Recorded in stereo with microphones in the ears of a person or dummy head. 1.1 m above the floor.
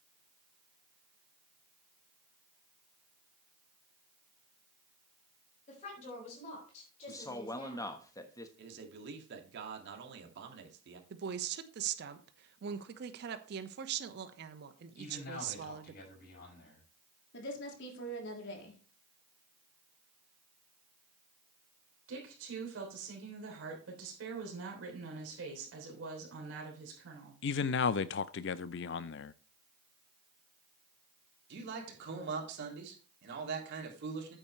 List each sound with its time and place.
5.7 s a woman speaking: 45° left (ahead or behind), 4.5 m; by 7.9 s 25° left (ahead or behind), 3 m
7.1 s a man speaking: 20° left (ahead or behind), 1.2 m
8.6 s a man speaking: 70° right (ahead or behind), 2 m
11.1 s a woman speaking: 55° right (ahead or behind), 1.1 m
15.0 s a man speaking: 60° left (ahead or behind), 6.5 m
17.3 s a woman speaking: 65° left (ahead or behind), 3 m
22.1 s a woman speaking: 85° right, 3.5 m
27.4 s a man speaking: 60° left (ahead or behind), 0.5 m
31.5 s a man speaking: 65° right (ahead or behind), 3.5 m